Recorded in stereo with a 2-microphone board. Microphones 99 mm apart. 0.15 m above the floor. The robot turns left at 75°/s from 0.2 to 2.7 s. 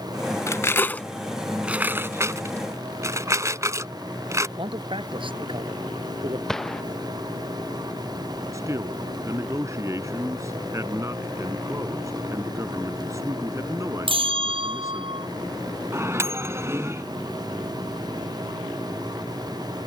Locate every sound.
0.5 s cutlery clinking: 30° left (ahead or behind); by 4.5 s 35° right (ahead or behind)
4.6 s a man speaking: 60° right (ahead or behind)
6.5 s a gunshot: 5° left (ahead or behind)
8.5 s a man speaking: 30° right (ahead or behind)
14.1 s a bell: 60° right (ahead or behind)
15.9 s a microwave: 30° right (ahead or behind)